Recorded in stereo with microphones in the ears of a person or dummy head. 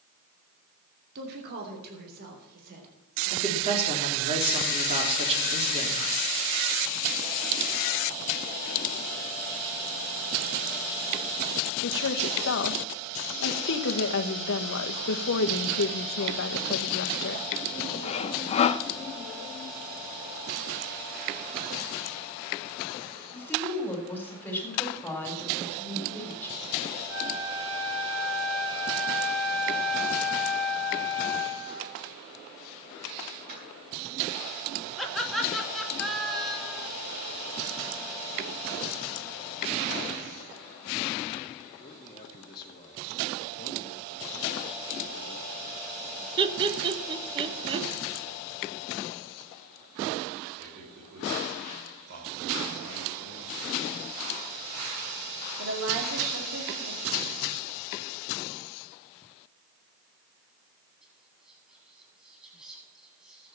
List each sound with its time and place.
1.1 s a woman speaking: 50° right (ahead or behind), 2.5 m; by 4.2 s 45° right (ahead or behind), 4.5 m
3.3 s a woman speaking: 30° right (ahead or behind), 4 m
11.8 s a woman speaking: 65° left (ahead or behind), 1.5 m
18.0 s sawing: 35° left (ahead or behind), 0.5 m
23.3 s a woman speaking: 15° left (ahead or behind), 3.5 m
27.1 s a flute: 85° right, 5.5 m
33.5 s crushing: 45° right (ahead or behind), 6.5 m
35.0 s laughter: 5° left (ahead or behind), 2.5 m
41.8 s a man speaking: 25° left (ahead or behind), 1.7 m
46.4 s laughter: 25° right (ahead or behind), 1.1 m
50.6 s a man speaking: 55° right (ahead or behind), 5.5 m
55.6 s a woman speaking: 65° right (ahead or behind), 4 m
61.0 s whispering: 5° right (ahead or behind), 8.5 m